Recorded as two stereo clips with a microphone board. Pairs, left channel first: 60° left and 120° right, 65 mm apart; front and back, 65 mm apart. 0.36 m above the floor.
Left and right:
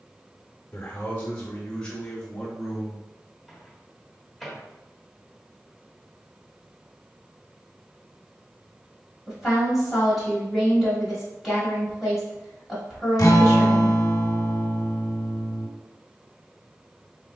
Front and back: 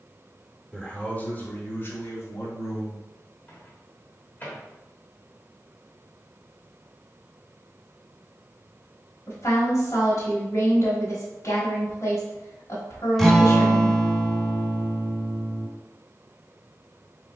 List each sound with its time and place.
0.7 s a man speaking: 65° left, 0.9 m; by 3.1 s 25° right, 1.5 m
3.5 s a microwave: 25° right, 1.2 m
9.3 s a woman speaking: 30° right, 1.6 m
13.2 s a guitar: 85° left, 0.7 m